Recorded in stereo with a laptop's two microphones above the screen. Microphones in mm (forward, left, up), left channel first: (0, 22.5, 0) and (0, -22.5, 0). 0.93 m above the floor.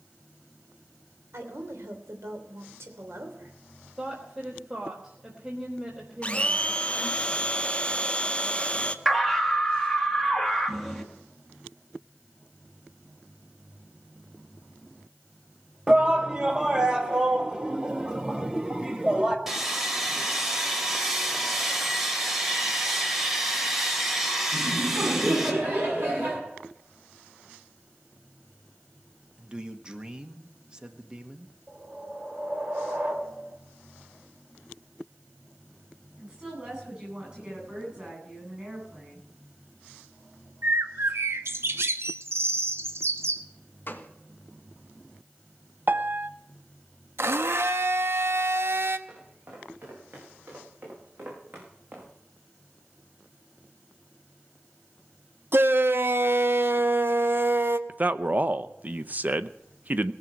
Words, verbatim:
I only hope the boat won't topple over. Thought fitted thought. Opinion met opinion. Drop me a heart, asshole! Do you dream? Said the demon. And still less would you want to get a bird's eye view in an airplane. If that were all, the youth said, he didn't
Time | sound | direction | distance
1.3 | a woman speaking | 75° right (ahead or behind) | 2.5 m
4.0 | a woman speaking | 20° right (ahead or behind) | 4 m
6.2 | a blender | 25° left (ahead or behind) | 0.7 m
9.1 | a scream | centre (ahead or behind) | 1.9 m
15.9 | a shout | 20° right (ahead or behind) | 1.4 m
19.5 | sawing | 5° right (ahead or behind) | 2.5 m
24.5 | laughter | 45° right (ahead or behind) | 8.5 m
29.4 | a man speaking | 15° right (ahead or behind) | 1.6 m
31.7 | a whoosh | 35° right (ahead or behind) | 3.5 m
36.2 | a woman speaking | 20° right (ahead or behind) | 9.5 m
40.6 | a bird | 65° right (ahead or behind) | 0.9 m
43.9 | a gunshot | 50° left (ahead or behind) | 1.3 m
45.9 | a piano | 45° right (ahead or behind) | 0.9 m
47.2 | a blender | 65° right (ahead or behind) | 0.7 m
49.1 | footsteps | 55° right (ahead or behind) | 6 m
55.5 | a shout | 55° right (ahead or behind) | 0.7 m
57.9 | a man speaking | 35° right (ahead or behind) | 0.6 m